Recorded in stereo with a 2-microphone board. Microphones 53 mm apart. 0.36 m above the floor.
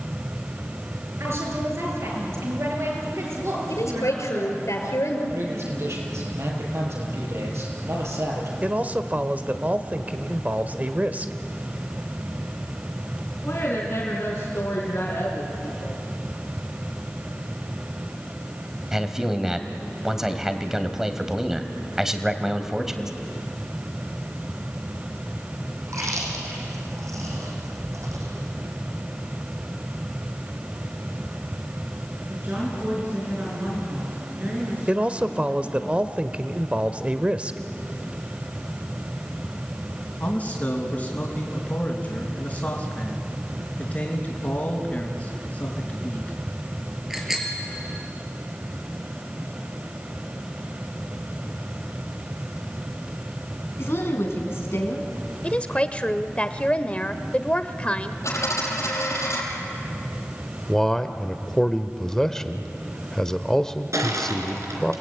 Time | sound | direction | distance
1.2 | a woman speaking | 60° right (ahead or behind) | 7 m
3.7 | a woman speaking | 75° left (ahead or behind) | 6.5 m
5.3 | a man speaking | 65° right (ahead or behind) | 7.5 m
8.6 | a man speaking | 30° right (ahead or behind) | 1.3 m
13.4 | a woman speaking | 45° left (ahead or behind) | 4 m
18.9 | a man speaking | 10° right (ahead or behind) | 2 m
25.8 | chewing | 85° right | 5.5 m
32.3 | a woman speaking | 35° right (ahead or behind) | 5 m
34.9 | a man speaking | 25° right (ahead or behind) | 0.9 m
40.2 | a man speaking | 30° left (ahead or behind) | 3 m
47.1 | a bicycle bell | 5° right (ahead or behind) | 4.5 m
53.8 | a woman speaking | 50° left (ahead or behind) | 4.5 m
55.4 | a woman speaking | 25° left (ahead or behind) | 1.2 m
58.2 | a dropped coin | 70° left (ahead or behind) | 6 m
60.7 | a man speaking | 10° left (ahead or behind) | 1.0 m
63.9 | crushing | 75° right (ahead or behind) | 3.5 m